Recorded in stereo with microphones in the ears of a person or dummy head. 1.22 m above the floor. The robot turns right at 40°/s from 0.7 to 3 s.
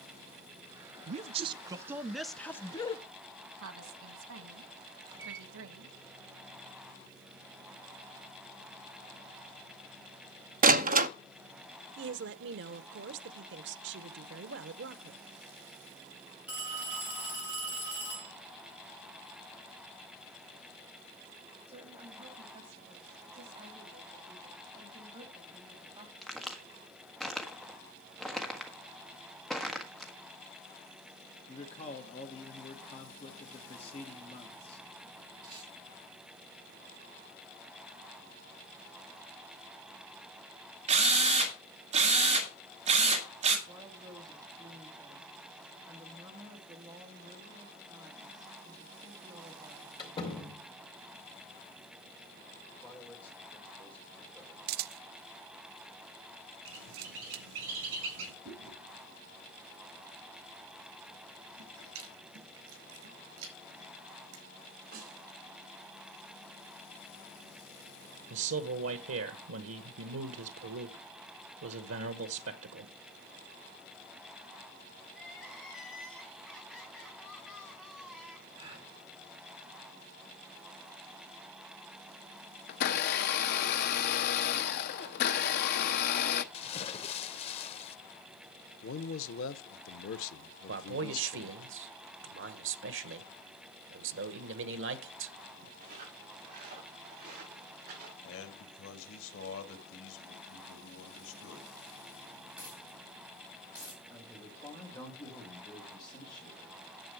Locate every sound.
1.1 s a man speaking: 50° right, 0.6 m; by 3.0 s 25° left, 0.6 m
3.6 s a woman speaking: 85° right, 1.4 m
5.1 s a microwave: 15° right (ahead or behind), 3 m
10.6 s a door slam: 40° right (ahead or behind), 0.6 m
12.0 s a woman speaking: 65° right (ahead or behind), 0.8 m
16.5 s a phone ringing: 5° right (ahead or behind), 6 m
21.7 s a woman speaking: 25° right (ahead or behind), 5.5 m
26.2 s a crack: 5° left (ahead or behind), 1.6 m
31.5 s a man speaking: 35° left (ahead or behind), 1.5 m
35.4 s tape being pulled: 20° right (ahead or behind), 6.5 m
40.9 s a drill: 35° right (ahead or behind), 2.5 m
43.7 s a woman speaking: 15° right (ahead or behind), 2 m
50.0 s a door slam: 30° left (ahead or behind), 2 m
52.7 s a man speaking: 10° left (ahead or behind), 4 m
54.7 s a camera shutter: 60° right (ahead or behind), 0.7 m
56.6 s a bird: 75° right (ahead or behind), 4.5 m
58.5 s chewing: 80° right, 5 m
64.9 s a snare drum: 50° right (ahead or behind), 3.5 m
68.3 s a man speaking: 80° right, 1.0 m
75.1 s crying: 5° left (ahead or behind), 4.5 m
78.5 s a gasp: 25° right (ahead or behind), 5 m
82.7 s a blender: 55° left (ahead or behind), 0.7 m
86.5 s a splash: 30° left (ahead or behind), 0.7 m
88.8 s a man speaking: 75° left (ahead or behind), 0.8 m
90.7 s a man speaking: 65° right (ahead or behind), 1.3 m
95.8 s footsteps: 40° right (ahead or behind), 7.5 m; by 98.1 s 45° right (ahead or behind), 8.5 m
98.2 s a man speaking: 80° left, 1.7 m
102.6 s a dropped coin: 5° right (ahead or behind), 4.5 m
104.1 s a man speaking: 25° left (ahead or behind), 4 m